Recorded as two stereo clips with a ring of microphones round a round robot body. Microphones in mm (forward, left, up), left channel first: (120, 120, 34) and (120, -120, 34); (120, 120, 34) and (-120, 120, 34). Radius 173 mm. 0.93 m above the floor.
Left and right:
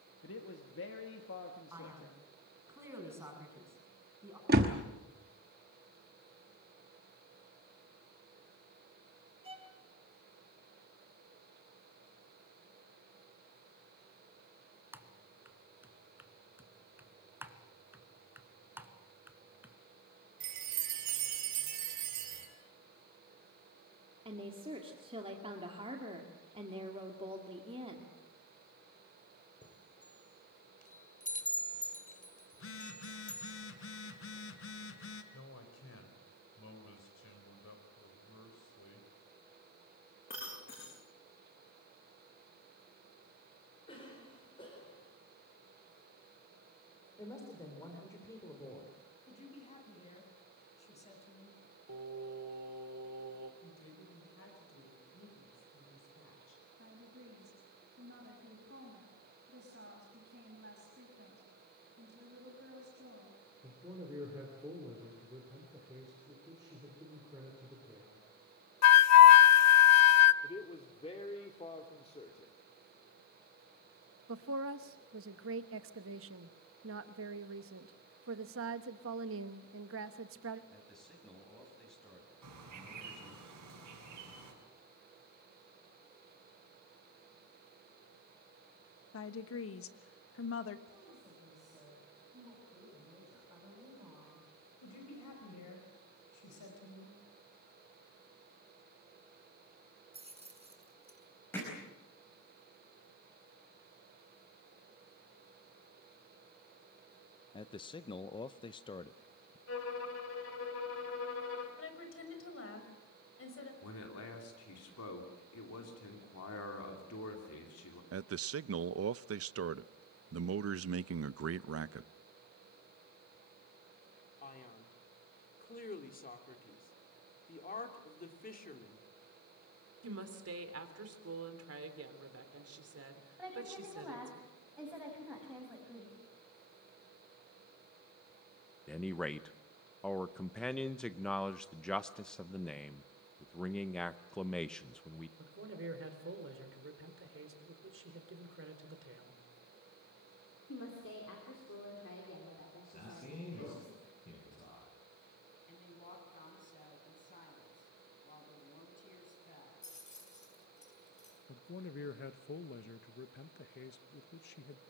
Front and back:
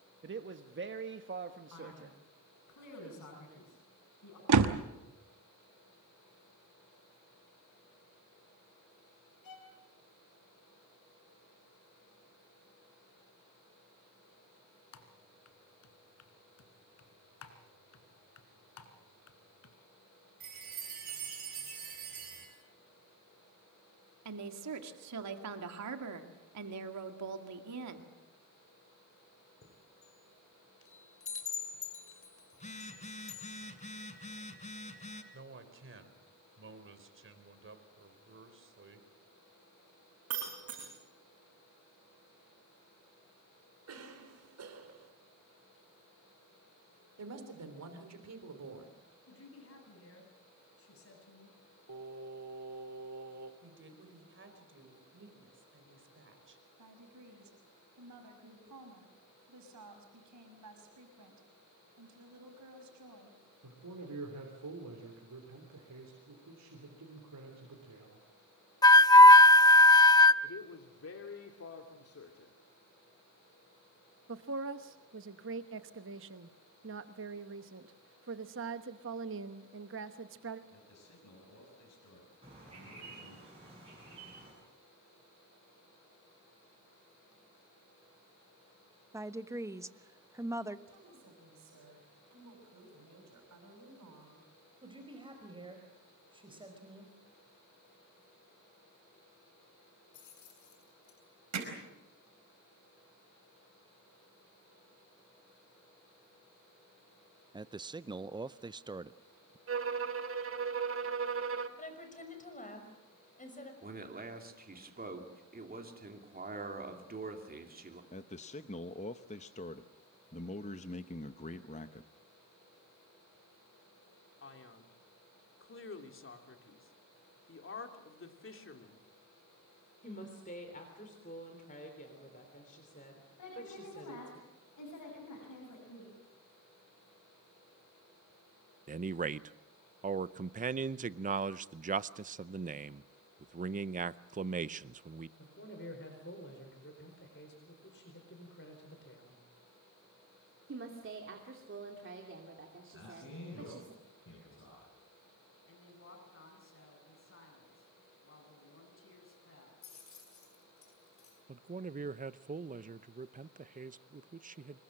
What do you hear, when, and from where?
0.2 s a man speaking: 140° left, 1.3 m
1.7 s a man speaking: 10° right, 7 m
4.5 s a door slam: 155° right, 1.1 m
9.4 s a violin: 20° right, 3.5 m
14.9 s typing on a keyboard: 10° right, 1.8 m
20.4 s a chime: 115° right, 4 m
24.2 s a woman speaking: 165° right, 2 m
29.6 s a chime: 30° left, 3.5 m
32.5 s a phone buzzing: 60° left, 2.5 m
35.3 s a man speaking: 145° left, 3.5 m
40.3 s breaking glass: 155° left, 10 m
43.9 s a cough: 165° left, 4 m
47.2 s a woman speaking: 170° left, 3.5 m
49.3 s a man speaking: 25° left, 9.5 m
51.9 s singing: 135° right, 1.6 m
53.6 s a woman speaking: 145° left, 5.5 m
56.8 s a woman speaking: 150° right, 5.5 m
63.6 s a man speaking: 170° right, 3.5 m
68.8 s a flute: 75° left, 0.9 m
70.4 s a man speaking: 25° left, 2.5 m
74.3 s a woman speaking: 135° right, 0.9 m
80.7 s a man speaking: straight ahead, 7 m
82.4 s a bird: 105° right, 6 m
89.1 s a woman speaking: 105° left, 1.3 m
90.9 s a woman speaking: 175° right, 6.5 m
94.8 s a man speaking: 110° left, 4.5 m
100.1 s keys jangling: 25° right, 7 m
101.5 s hammering: 175° left, 5 m
107.5 s a man speaking: 130° left, 0.6 m
109.7 s a violin: 145° left, 1.7 m
111.8 s a woman speaking: 60° left, 6 m
113.8 s a man speaking: 125° left, 3 m
118.1 s a man speaking: 65° right, 0.6 m
124.4 s a man speaking: 35° left, 3 m
130.0 s a woman speaking: 70° right, 3 m
133.4 s a woman speaking: 5° right, 7.5 m
138.9 s a man speaking: 175° left, 0.6 m
145.4 s a man speaking: 60° right, 4.5 m
150.7 s a woman speaking: 140° left, 2.5 m
152.9 s a man speaking: 35° left, 9.5 m
155.7 s a woman speaking: 30° left, 8.5 m
159.8 s keys jangling: 30° left, 8 m
161.5 s a man speaking: 130° left, 0.8 m